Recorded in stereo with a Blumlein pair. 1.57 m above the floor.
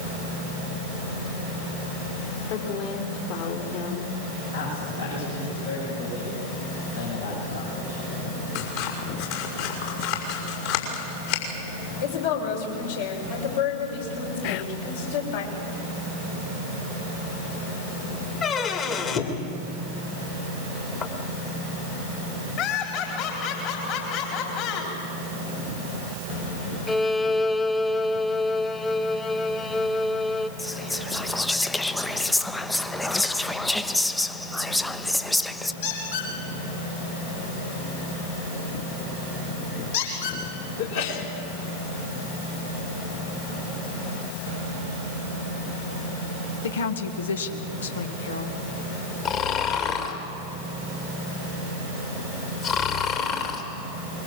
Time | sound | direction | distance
2.5 | a woman speaking | 50° left | 4.5 m
4.5 | a man speaking | 70° left | 9 m
8.6 | scissors | 55° left | 6 m
12.0 | a woman speaking | 60° left | 6 m
14.4 | whispering | 45° left | 0.6 m
18.4 | a squeak | 30° left | 2.5 m
22.6 | laughter | 35° left | 4 m
26.9 | a violin | 10° left | 1.1 m
30.6 | whispering | 5° left | 0.9 m
35.8 | a squeak | 55° left | 5.5 m
40.8 | a sneeze | 55° left | 5.5 m
46.6 | a woman speaking | 65° left | 1.7 m
49.2 | snoring | 30° left | 2.5 m